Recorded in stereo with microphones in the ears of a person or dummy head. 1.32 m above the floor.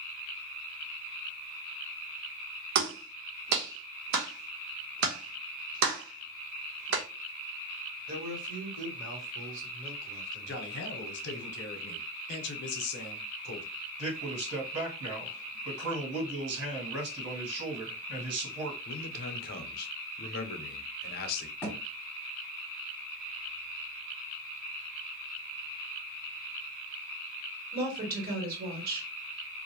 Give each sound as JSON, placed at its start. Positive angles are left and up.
{"t": 2.8, "sound": "a clap", "side_deg": -70, "distance_m": 1.0}
{"t": 8.1, "sound": "a man speaking", "side_deg": -45, "distance_m": 1.3}
{"t": 10.5, "sound": "a man speaking", "side_deg": 55, "distance_m": 0.8}
{"t": 14.0, "sound": "a man speaking", "side_deg": -80, "distance_m": 1.7}
{"t": 18.9, "sound": "a man speaking", "side_deg": 50, "distance_m": 0.5}
{"t": 21.6, "sound": "a thud", "side_deg": 5, "distance_m": 1.1}
{"t": 27.7, "sound": "a woman speaking", "side_deg": -50, "distance_m": 1.4}